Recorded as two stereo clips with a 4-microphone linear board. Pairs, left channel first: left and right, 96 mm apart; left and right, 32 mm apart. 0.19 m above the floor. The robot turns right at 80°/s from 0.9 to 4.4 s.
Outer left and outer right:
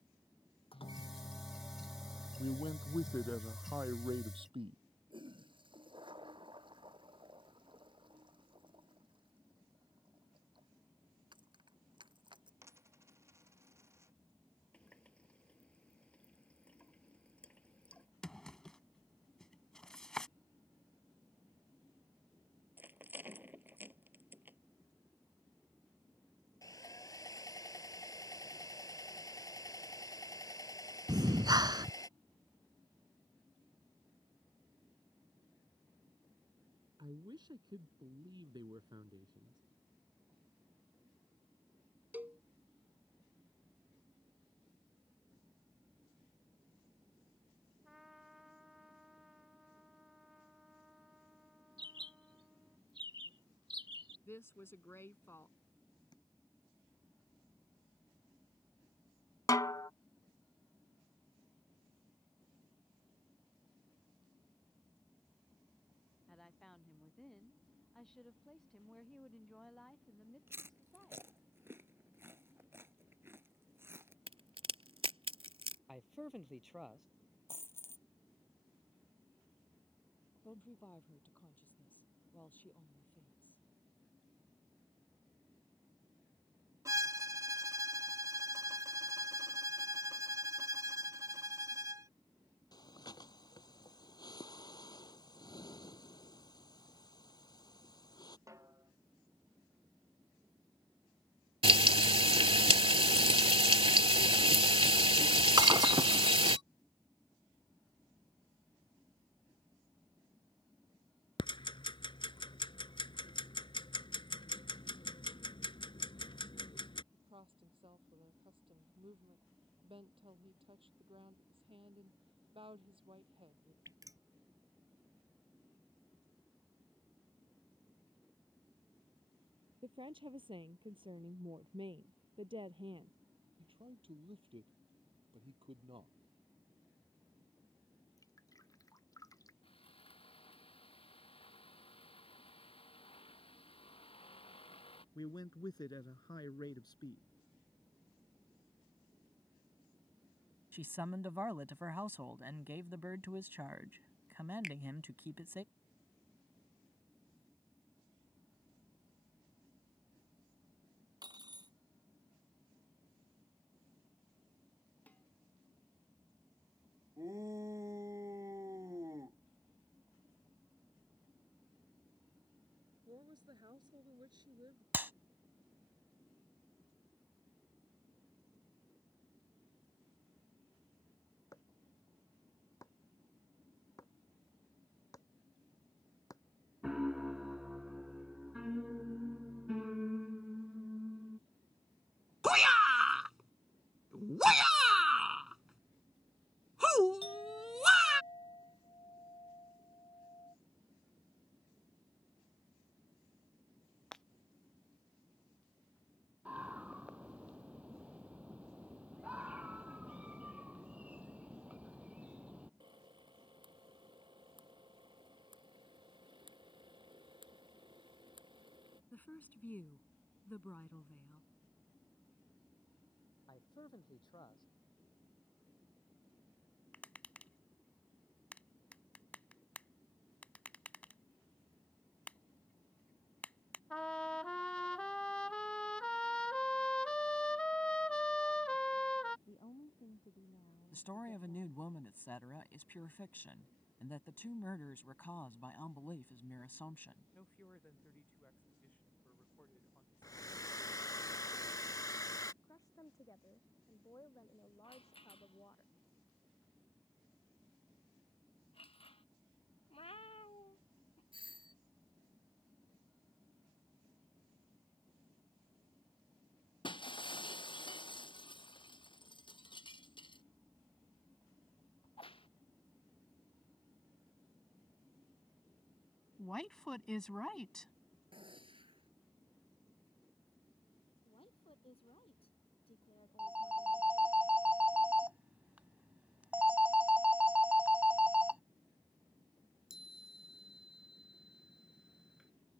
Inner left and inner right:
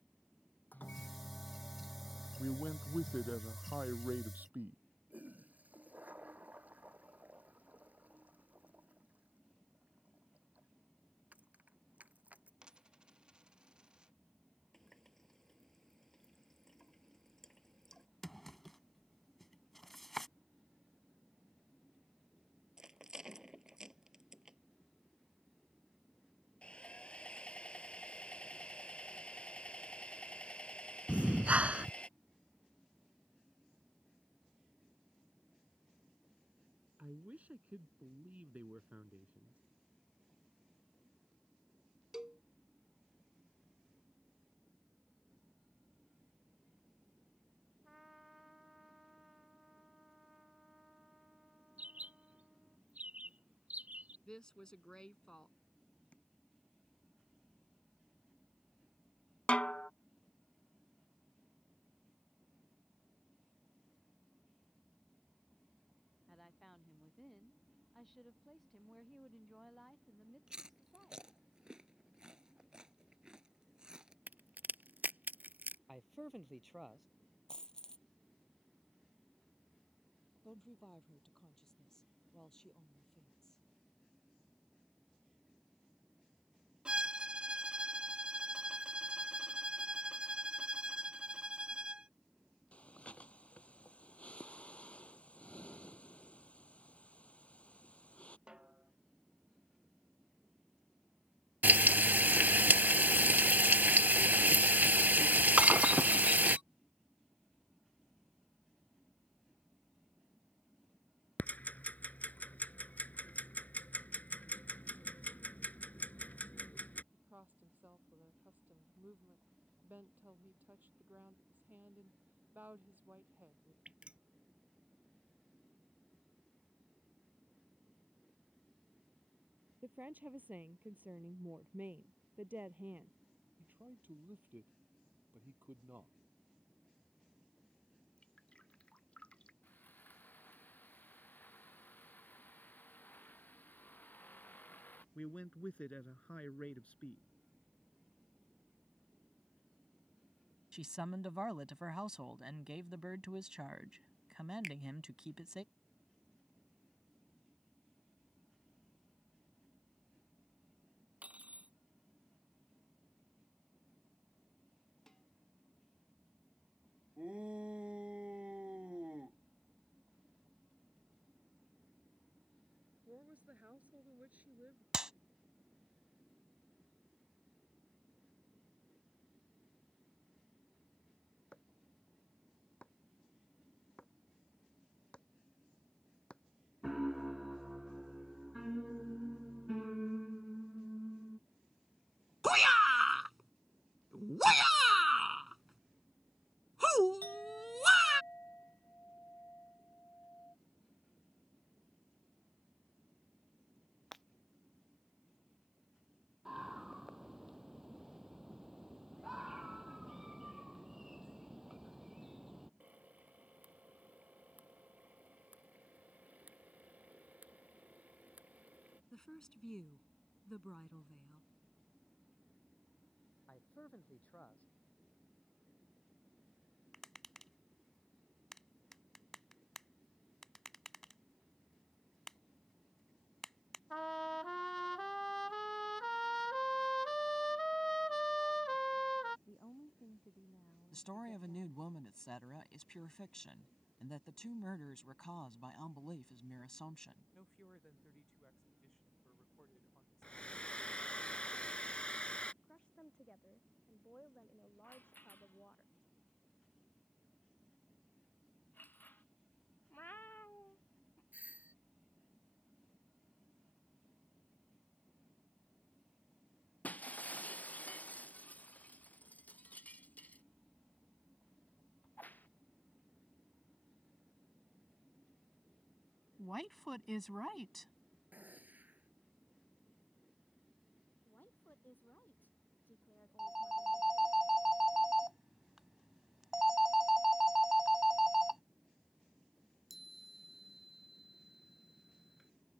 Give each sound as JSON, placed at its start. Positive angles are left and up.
{"t": 0.7, "sound": "a microwave", "azimuth_deg": 105}
{"t": 2.4, "sound": "a man speaking", "azimuth_deg": 90}
{"t": 5.1, "sound": "a toilet flushing", "side_deg": -60}
{"t": 11.3, "sound": "keys jangling", "side_deg": -55}
{"t": 12.6, "sound": "a dropped coin", "side_deg": -30}
{"t": 14.7, "sound": "a running tap", "side_deg": 15}
{"t": 18.2, "sound": "a drawer", "side_deg": 5}
{"t": 22.8, "sound": "a rattle", "side_deg": -20}
{"t": 26.6, "sound": "sawing", "side_deg": 40}
{"t": 31.1, "sound": "breathing", "side_deg": -50}
{"t": 37.0, "sound": "a man speaking", "side_deg": -55}
{"t": 42.1, "sound": "a cowbell", "side_deg": -20}
{"t": 47.8, "sound": "a trumpet", "side_deg": -5}
{"t": 51.8, "sound": "a bird", "side_deg": -55}
{"t": 54.3, "sound": "a woman speaking", "side_deg": 25}
{"t": 56.1, "sound": "tapping", "side_deg": 50}
{"t": 59.5, "sound": "a snare drum", "side_deg": 40}
{"t": 66.3, "sound": "a woman speaking", "side_deg": 5}
{"t": 70.5, "sound": "chewing", "side_deg": -25}
{"t": 74.3, "sound": "a crack", "side_deg": -80}
{"t": 75.9, "sound": "a man speaking", "side_deg": -5}
{"t": 77.5, "sound": "a dropped coin", "side_deg": 25}
{"t": 80.4, "sound": "a woman speaking", "side_deg": 15}
{"t": 86.8, "sound": "a violin", "side_deg": -35}
{"t": 92.7, "sound": "breathing", "side_deg": 45}
{"t": 98.5, "sound": "a snare drum", "side_deg": -35}
{"t": 101.6, "sound": "frying", "side_deg": -85}
{"t": 105.6, "sound": "breaking glass", "side_deg": -50}
{"t": 111.4, "sound": "ticking", "side_deg": 60}
{"t": 117.1, "sound": "a woman speaking", "side_deg": -70}
{"t": 123.8, "sound": "dripping", "side_deg": -35}
{"t": 129.8, "sound": "a woman speaking", "side_deg": -65}
{"t": 133.6, "sound": "a man speaking", "side_deg": -70}
{"t": 138.2, "sound": "dripping", "side_deg": 40}
{"t": 139.6, "sound": "sawing", "side_deg": 80}
{"t": 145.2, "sound": "a man speaking", "side_deg": 45}
{"t": 150.7, "sound": "a man speaking", "side_deg": -25}
{"t": 154.6, "sound": "a finger snap", "side_deg": -5}
{"t": 161.2, "sound": "cutlery clinking", "side_deg": -50}
{"t": 165.1, "sound": "dishes clattering", "side_deg": 15}
{"t": 167.2, "sound": "a shout", "side_deg": -35}
{"t": 173.1, "sound": "a woman speaking", "side_deg": -50}
{"t": 174.9, "sound": "a clap", "side_deg": -20}
{"t": 181.5, "sound": "chopping", "side_deg": 40}
{"t": 186.8, "sound": "a piano", "side_deg": -5}
{"t": 192.4, "sound": "a shout", "side_deg": -5}
{"t": 197.2, "sound": "a clink", "side_deg": 75}
{"t": 204.1, "sound": "breaking glass", "side_deg": 5}
{"t": 206.4, "sound": "a scream", "side_deg": -15}
{"t": 212.8, "sound": "a camera shutter", "side_deg": -55}
{"t": 219.1, "sound": "a woman speaking", "side_deg": 20}
{"t": 223.5, "sound": "a man speaking", "side_deg": 55}
{"t": 226.9, "sound": "tapping", "side_deg": 15}
{"t": 233.9, "sound": "a trumpet", "side_deg": 10}
{"t": 239.5, "sound": "a woman speaking", "side_deg": 60}
{"t": 240.9, "sound": "a woman speaking", "side_deg": 20}
{"t": 247.3, "sound": "a woman speaking", "side_deg": 15}
{"t": 250.2, "sound": "a hair dryer", "side_deg": 40}
{"t": 252.6, "sound": "a woman speaking", "side_deg": 35}
{"t": 254.8, "sound": "a rattle", "side_deg": 80}
{"t": 259.9, "sound": "a cat meowing", "side_deg": 85}
{"t": 261.3, "sound": "a doorbell", "side_deg": -65}
{"t": 266.8, "sound": "breaking glass", "side_deg": 60}
{"t": 272.0, "sound": "a crack", "side_deg": 70}
{"t": 276.4, "sound": "a woman speaking", "side_deg": 5}
{"t": 278.3, "sound": "a gunshot", "side_deg": -70}
{"t": 281.2, "sound": "a woman speaking", "side_deg": 80}
{"t": 283.4, "sound": "a phone ringing", "side_deg": -15}
{"t": 289.9, "sound": "a chime", "side_deg": -5}